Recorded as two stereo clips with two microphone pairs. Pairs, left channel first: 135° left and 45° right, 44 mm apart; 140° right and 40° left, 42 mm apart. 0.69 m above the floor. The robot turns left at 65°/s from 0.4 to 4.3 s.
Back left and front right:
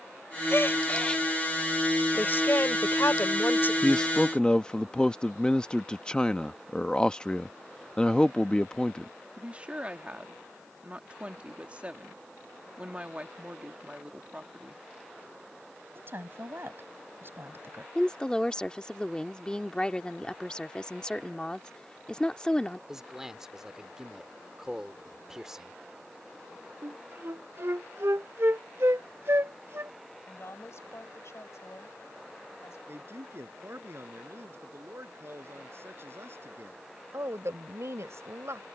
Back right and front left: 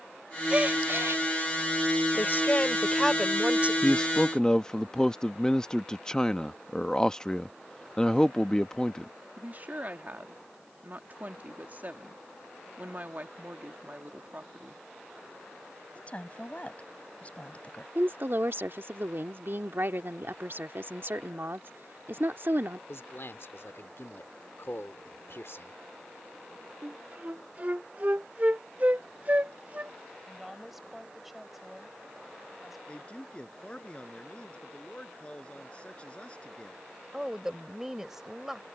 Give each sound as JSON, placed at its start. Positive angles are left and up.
{"t": 0.5, "sound": "a gasp", "azimuth_deg": 105}
{"t": 2.2, "sound": "a woman speaking", "azimuth_deg": -170}
{"t": 3.8, "sound": "a man speaking", "azimuth_deg": -145}
{"t": 9.4, "sound": "a woman speaking", "azimuth_deg": 5}
{"t": 15.9, "sound": "a woman speaking", "azimuth_deg": -80}
{"t": 17.9, "sound": "a woman speaking", "azimuth_deg": 65}
{"t": 22.9, "sound": "a man speaking", "azimuth_deg": -120}
{"t": 26.8, "sound": "a flute", "azimuth_deg": -15}
{"t": 30.3, "sound": "a woman speaking", "azimuth_deg": 125}
{"t": 32.9, "sound": "a man speaking", "azimuth_deg": -75}
{"t": 37.1, "sound": "a woman speaking", "azimuth_deg": -40}